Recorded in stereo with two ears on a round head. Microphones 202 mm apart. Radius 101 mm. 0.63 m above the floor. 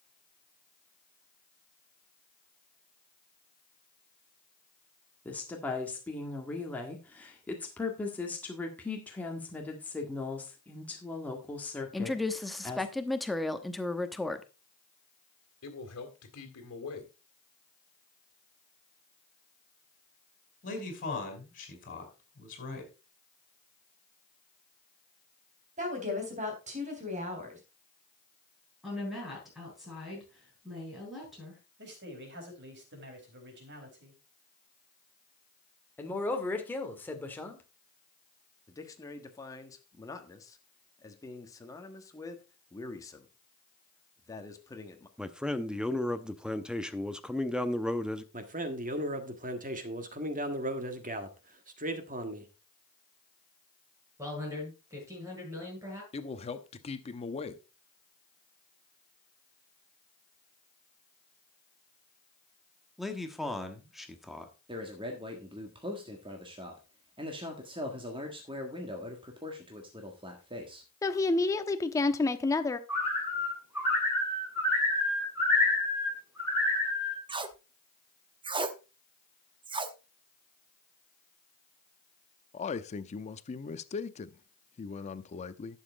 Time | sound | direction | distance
5.2 | a woman speaking | 5° left (ahead or behind) | 1.7 m
11.9 | a woman speaking | centre (ahead or behind) | 0.9 m
15.6 | a man speaking | 70° left (ahead or behind) | 2 m
20.6 | a man speaking | 40° left (ahead or behind) | 5 m
25.8 | a woman speaking | 35° right (ahead or behind) | 4 m
28.8 | a woman speaking | centre (ahead or behind) | 8 m
31.8 | a man speaking | 50° right (ahead or behind) | 4 m
36.0 | a man speaking | 10° left (ahead or behind) | 1.8 m
38.7 | a man speaking | 15° left (ahead or behind) | 1.4 m
45.2 | a man speaking | 5° right (ahead or behind) | 0.7 m
48.3 | a man speaking | 35° right (ahead or behind) | 1.5 m
54.2 | a man speaking | 15° right (ahead or behind) | 8 m
56.1 | a man speaking | 25° left (ahead or behind) | 0.9 m
63.0 | a man speaking | centre (ahead or behind) | 1.3 m
64.7 | a man speaking | 25° right (ahead or behind) | 1.6 m
71.0 | a woman speaking | 15° left (ahead or behind) | 0.9 m
72.9 | a bird | 10° right (ahead or behind) | 6.5 m
77.3 | tape being pulled | 20° right (ahead or behind) | 0.7 m
82.5 | a man speaking | 30° left (ahead or behind) | 0.6 m